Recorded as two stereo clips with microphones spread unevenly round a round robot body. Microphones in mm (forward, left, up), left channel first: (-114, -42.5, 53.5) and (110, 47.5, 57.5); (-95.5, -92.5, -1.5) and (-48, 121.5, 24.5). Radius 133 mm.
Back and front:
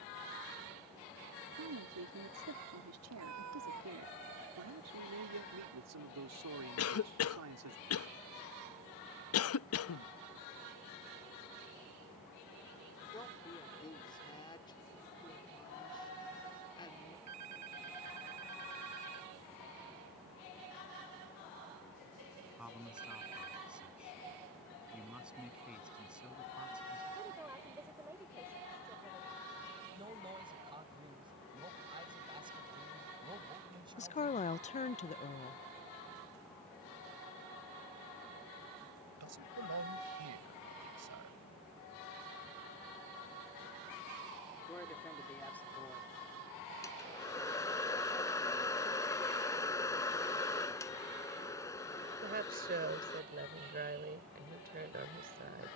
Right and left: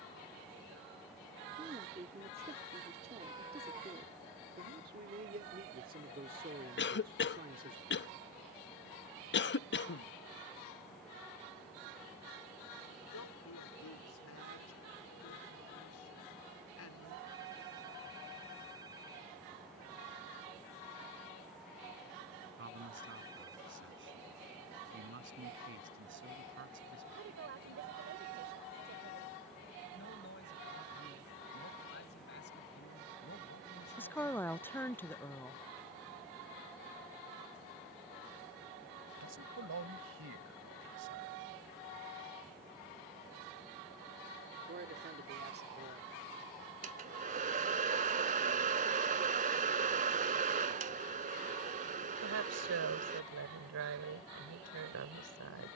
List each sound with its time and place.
1.6 s a woman speaking: 10° left
3.1 s a cat meowing: straight ahead
4.6 s a man speaking: 15° left
6.8 s a cough: 135° right
13.1 s a woman speaking: 85° right
17.3 s a phone ringing: straight ahead
22.6 s a man speaking: 110° left
27.1 s a woman speaking: 100° left
29.9 s a man speaking: 50° right
34.0 s a woman speaking: 160° right
39.2 s a man speaking: 45° left
44.7 s a man speaking: 120° left
46.8 s a hair dryer: 125° left
52.2 s a woman speaking: 75° left